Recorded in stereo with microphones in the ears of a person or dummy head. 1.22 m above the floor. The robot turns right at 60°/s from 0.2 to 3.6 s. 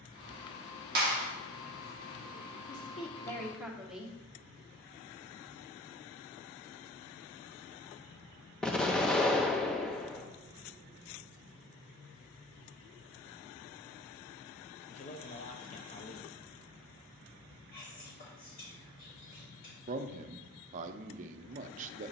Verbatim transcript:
You speak very properly. From him, I'm gained much that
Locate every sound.
0.9 s a clap: 55° right (ahead or behind), 1.5 m; by 1.3 s 35° right (ahead or behind), 1.5 m
2.7 s a woman speaking: 130° left, 1.0 m; by 4.2 s 175° right, 1.0 m
8.6 s an explosion: 5° left (ahead or behind), 0.5 m
14.9 s a man speaking: 40° left (ahead or behind), 0.6 m
17.7 s whispering: 55° left (ahead or behind), 3 m
19.9 s a man speaking: 40° right (ahead or behind), 0.5 m